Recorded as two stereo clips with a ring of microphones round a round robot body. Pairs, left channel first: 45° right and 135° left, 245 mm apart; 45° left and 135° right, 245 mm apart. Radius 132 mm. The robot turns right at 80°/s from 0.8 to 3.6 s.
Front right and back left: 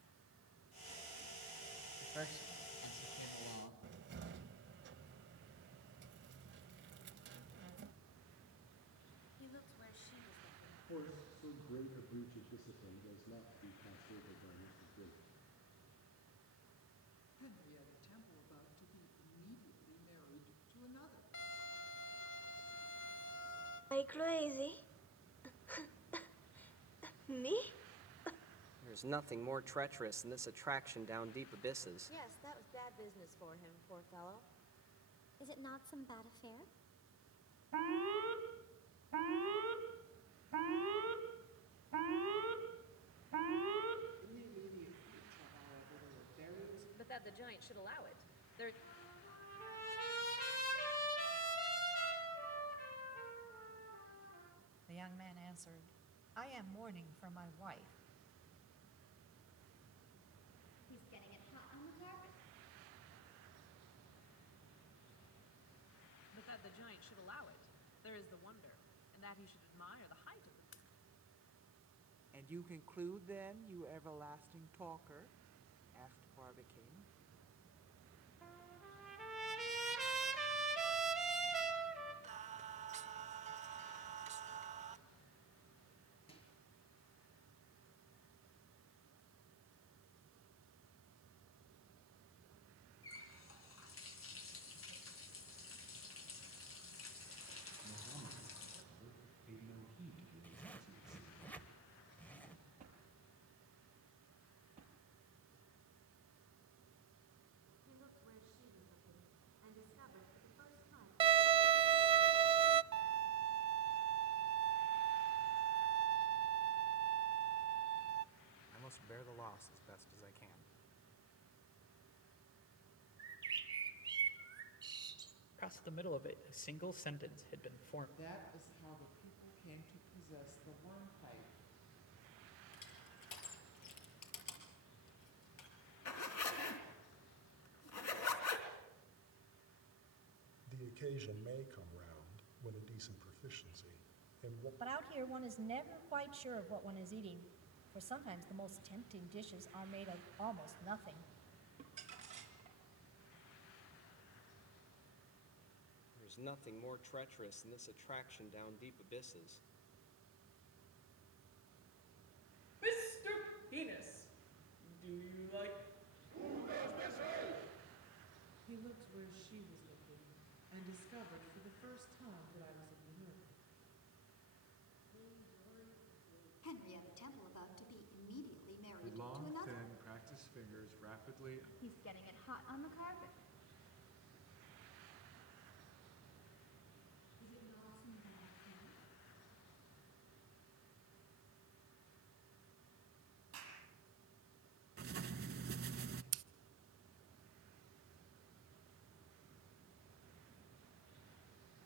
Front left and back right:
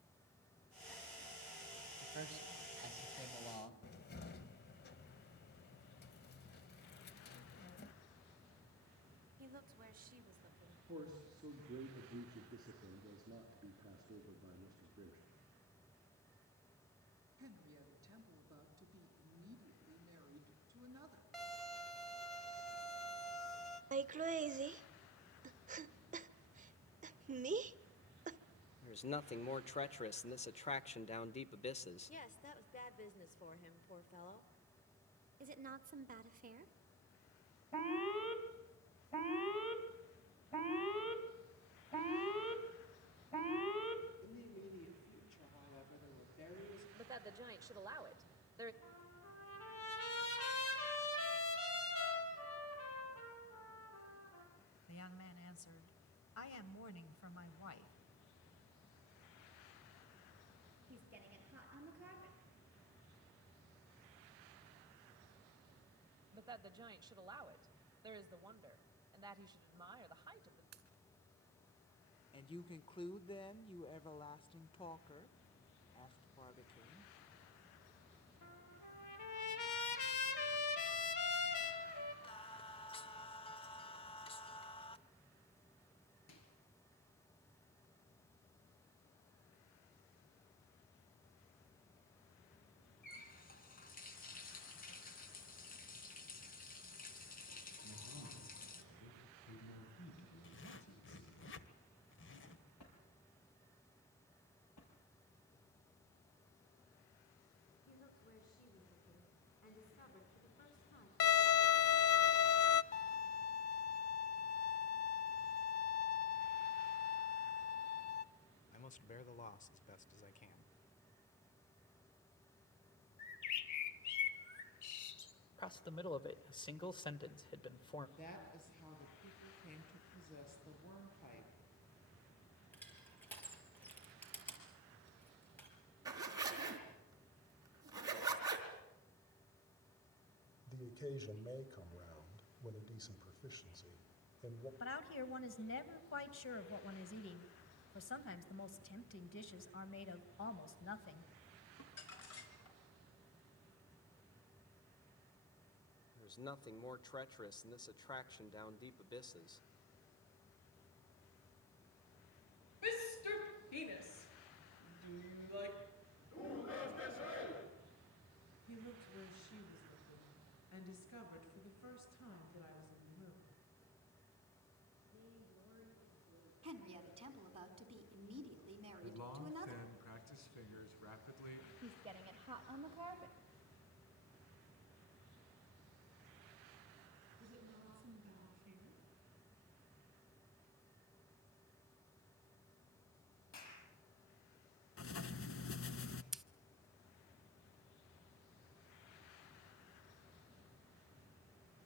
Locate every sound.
2.0 s a man speaking: 145° right, 3 m; by 3.7 s 20° right, 3 m
3.8 s a cupboard door: 90° left, 1.0 m
9.4 s a woman speaking: 85° right, 2 m
10.9 s a man speaking: 60° right, 4.5 m
17.4 s a woman speaking: 60° right, 5 m
21.3 s a violin: 45° right, 2 m
23.9 s laughter: 120° right, 0.9 m
28.8 s a man speaking: 70° left, 0.9 m
32.1 s a woman speaking: 20° left, 1.6 m
35.4 s a woman speaking: 105° right, 1.3 m
37.7 s an alarm: 110° left, 3 m
44.2 s a woman speaking: 85° left, 9 m
47.0 s a woman speaking: 65° right, 1.9 m
48.8 s a trumpet: 10° left, 8.5 m
54.9 s a woman speaking: 45° left, 1.8 m
60.9 s a woman speaking: 50° right, 9 m
66.3 s a woman speaking: 65° right, 1.7 m
70.7 s a pop: 85° right, 3.5 m
72.3 s a woman speaking: 65° left, 0.9 m
78.4 s a trumpet: 45° left, 3 m
82.2 s singing: 95° left, 1.1 m
86.3 s a microwave: 25° left, 5 m
93.0 s a running tap: 10° right, 3 m
97.8 s a man speaking: 50° left, 9 m
100.4 s a zipper: 35° left, 1.9 m
102.8 s a drawer: 75° left, 6 m
107.9 s a woman speaking: 100° left, 4 m
111.2 s a violin: 65° left, 0.7 m
112.9 s a violin: 100° left, 0.7 m
118.7 s a man speaking: 25° left, 1.0 m
123.2 s a bird: 60° left, 1.5 m
125.6 s a man speaking: 15° right, 1.3 m
128.2 s a woman speaking: 10° right, 8 m
132.7 s crushing: 40° right, 5.5 m
136.1 s a zipper: 60° right, 4 m
140.7 s a man speaking: 115° left, 2.5 m
144.8 s a woman speaking: 70° left, 2.5 m
151.8 s crumpling: 70° left, 3.5 m
156.2 s a man speaking: 15° right, 0.9 m
162.8 s a shout: 35° left, 7.5 m
166.3 s a shout: 80° left, 6.5 m
168.7 s a woman speaking: 60° left, 8 m
175.1 s a woman speaking: 50° right, 6 m
176.6 s a woman speaking: 70° right, 4.5 m
179.0 s a man speaking: 50° left, 4 m
181.8 s a woman speaking: 70° right, 2 m
187.4 s a woman speaking: 80° right, 9 m
193.5 s a clap: 100° left, 10 m
195.0 s writing: 85° left, 1.1 m
196.3 s scissors: 135° left, 0.5 m